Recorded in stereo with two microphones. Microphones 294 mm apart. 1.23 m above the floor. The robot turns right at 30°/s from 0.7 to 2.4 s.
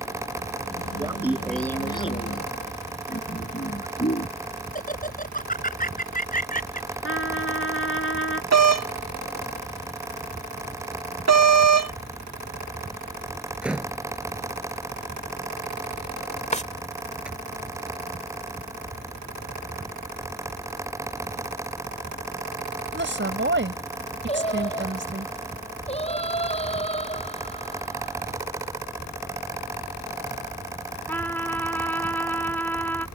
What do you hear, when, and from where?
1.0 s laughter: 15° right (ahead or behind); by 6.9 s 30° left (ahead or behind)
7.0 s a trumpet: 45° left (ahead or behind)
8.5 s a doorbell: 60° right (ahead or behind)
13.6 s a door slam: 5° right (ahead or behind)
16.5 s a drawer: 20° left (ahead or behind)
22.9 s a woman speaking: 40° right (ahead or behind)
24.3 s singing: 20° left (ahead or behind)
31.1 s a trumpet: 5° left (ahead or behind)